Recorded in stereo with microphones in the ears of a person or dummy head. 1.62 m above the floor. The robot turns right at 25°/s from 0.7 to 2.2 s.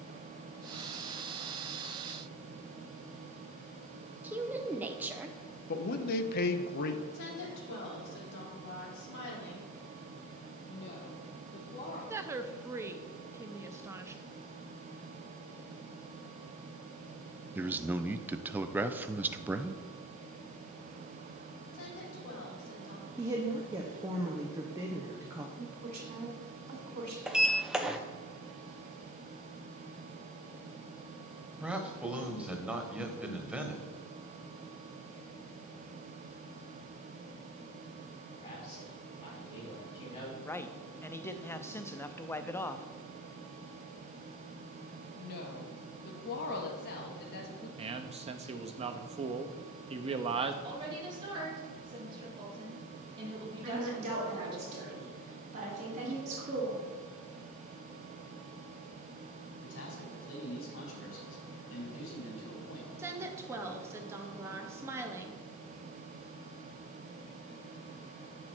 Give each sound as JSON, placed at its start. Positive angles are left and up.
{"t": 4.2, "sound": "a woman speaking", "side_deg": -10, "distance_m": 0.8}
{"t": 5.7, "sound": "a man speaking", "side_deg": 55, "distance_m": 0.9}
{"t": 7.1, "sound": "a woman speaking", "side_deg": 70, "distance_m": 3.0}
{"t": 10.7, "sound": "a woman speaking", "side_deg": 40, "distance_m": 1.3}
{"t": 12.1, "sound": "a woman speaking", "side_deg": -15, "distance_m": 0.5}
{"t": 17.6, "sound": "a man speaking", "side_deg": -10, "distance_m": 0.5}
{"t": 21.7, "sound": "a woman speaking", "side_deg": 75, "distance_m": 4.0}
{"t": 23.2, "sound": "a woman speaking", "side_deg": -20, "distance_m": 0.9}
{"t": 25.6, "sound": "a woman speaking", "side_deg": -50, "distance_m": 2.0}
{"t": 27.3, "sound": "a sliding door", "side_deg": -5, "distance_m": 0.6}
{"t": 31.6, "sound": "a man speaking", "side_deg": -10, "distance_m": 1.0}
{"t": 38.4, "sound": "a man speaking", "side_deg": 30, "distance_m": 4.0}
{"t": 40.5, "sound": "a man speaking", "side_deg": 10, "distance_m": 0.5}
{"t": 45.2, "sound": "a woman speaking", "side_deg": 65, "distance_m": 2.0}
{"t": 47.8, "sound": "a man speaking", "side_deg": -30, "distance_m": 0.6}
{"t": 50.6, "sound": "a woman speaking", "side_deg": -30, "distance_m": 3.0}
{"t": 53.6, "sound": "a woman speaking", "side_deg": -40, "distance_m": 3.0}
{"t": 59.6, "sound": "a man speaking", "side_deg": 85, "distance_m": 4.0}
{"t": 63.0, "sound": "a woman speaking", "side_deg": -15, "distance_m": 0.9}